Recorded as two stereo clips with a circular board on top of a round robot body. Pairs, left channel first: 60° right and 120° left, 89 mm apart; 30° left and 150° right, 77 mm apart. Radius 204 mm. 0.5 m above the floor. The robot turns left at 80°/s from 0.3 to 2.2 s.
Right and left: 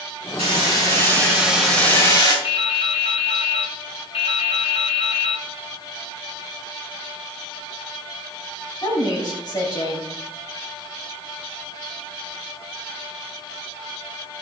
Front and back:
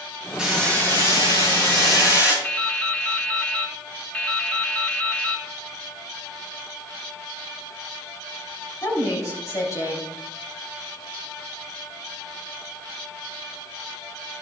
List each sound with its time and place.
0.4 s hammering: 130° left, 5 m; by 2.3 s 15° right, 5 m
2.4 s dripping: 45° right, 0.5 m
8.8 s a woman speaking: 15° right, 4.5 m